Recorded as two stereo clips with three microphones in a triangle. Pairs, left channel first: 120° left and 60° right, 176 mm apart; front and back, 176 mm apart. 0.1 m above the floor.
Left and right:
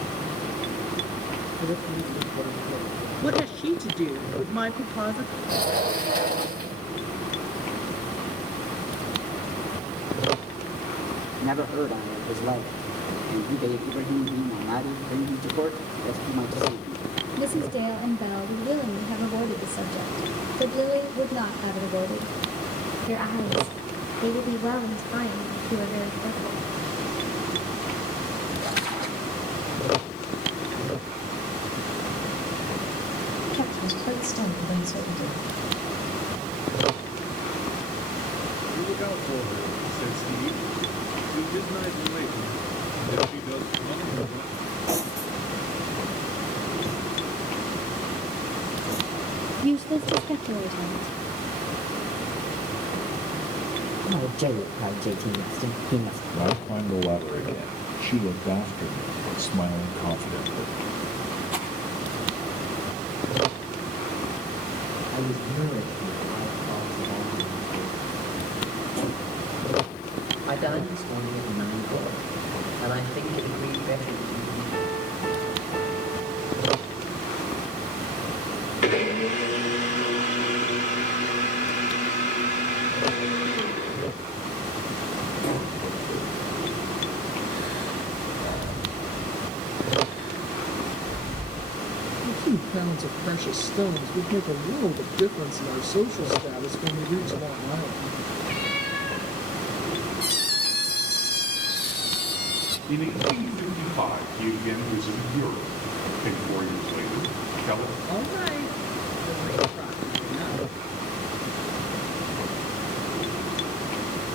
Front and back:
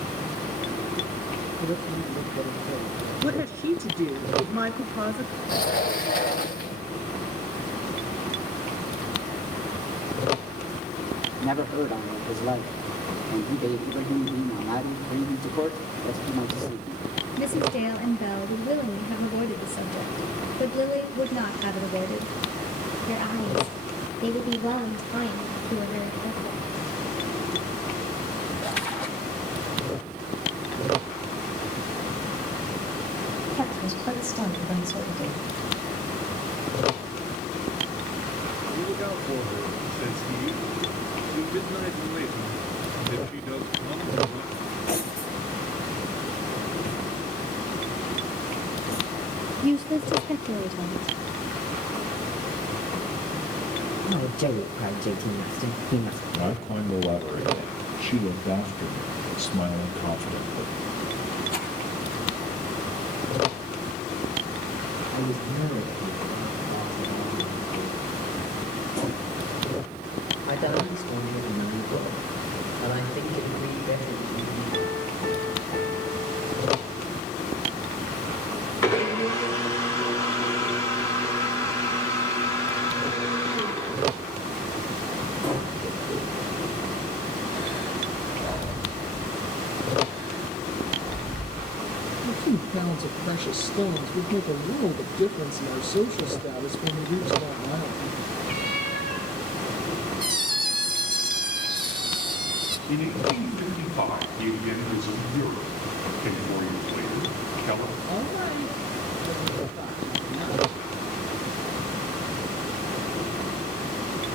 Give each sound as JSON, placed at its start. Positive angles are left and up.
{"t": 1.6, "sound": "a man speaking", "azimuth_deg": -25, "distance_m": 5.0}
{"t": 3.2, "sound": "a woman speaking", "azimuth_deg": -140, "distance_m": 1.1}
{"t": 5.5, "sound": "a sliding door", "azimuth_deg": -30, "distance_m": 1.0}
{"t": 11.4, "sound": "a man speaking", "azimuth_deg": -65, "distance_m": 4.0}
{"t": 17.4, "sound": "a woman speaking", "azimuth_deg": -5, "distance_m": 1.7}
{"t": 23.1, "sound": "a woman speaking", "azimuth_deg": 45, "distance_m": 6.0}
{"t": 28.6, "sound": "a splash", "azimuth_deg": -80, "distance_m": 2.5}
{"t": 33.5, "sound": "a woman speaking", "azimuth_deg": 80, "distance_m": 5.5}
{"t": 38.7, "sound": "a man speaking", "azimuth_deg": 70, "distance_m": 1.6}
{"t": 44.5, "sound": "cutlery clinking", "azimuth_deg": 10, "distance_m": 1.4}
{"t": 49.6, "sound": "a woman speaking", "azimuth_deg": -95, "distance_m": 1.7}
{"t": 54.1, "sound": "a man speaking", "azimuth_deg": -15, "distance_m": 2.0}
{"t": 56.3, "sound": "a man speaking", "azimuth_deg": 45, "distance_m": 2.5}
{"t": 61.5, "sound": "a rattle", "azimuth_deg": 20, "distance_m": 3.0}
{"t": 65.1, "sound": "a man speaking", "azimuth_deg": 25, "distance_m": 5.0}
{"t": 69.0, "sound": "breathing", "azimuth_deg": 65, "distance_m": 2.5}
{"t": 70.5, "sound": "a man speaking", "azimuth_deg": -40, "distance_m": 6.0}
{"t": 74.7, "sound": "a piano", "azimuth_deg": -70, "distance_m": 2.5}
{"t": 78.8, "sound": "a blender", "azimuth_deg": 75, "distance_m": 3.0}
{"t": 85.4, "sound": "breathing", "azimuth_deg": 60, "distance_m": 9.5}
{"t": 92.2, "sound": "a woman speaking", "azimuth_deg": -15, "distance_m": 1.2}
{"t": 98.5, "sound": "a cat meowing", "azimuth_deg": 35, "distance_m": 6.5}
{"t": 100.2, "sound": "a squeak", "azimuth_deg": 120, "distance_m": 0.9}
{"t": 102.9, "sound": "a man speaking", "azimuth_deg": -15, "distance_m": 7.5}
{"t": 108.1, "sound": "a woman speaking", "azimuth_deg": 25, "distance_m": 1.8}